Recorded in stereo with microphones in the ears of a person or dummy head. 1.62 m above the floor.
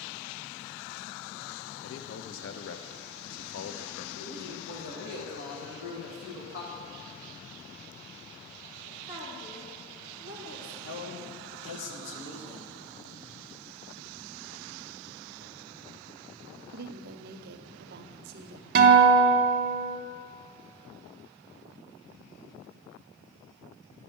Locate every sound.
1.8 s a man speaking: 70° left (ahead or behind), 0.7 m
4.2 s a man speaking: 75° left (ahead or behind), 1.8 m
9.0 s a woman speaking: 80° left, 3 m
10.8 s a man speaking: 75° left (ahead or behind), 1.6 m
16.7 s a woman speaking: 55° right (ahead or behind), 0.6 m
18.8 s a guitar: 55° right (ahead or behind), 0.7 m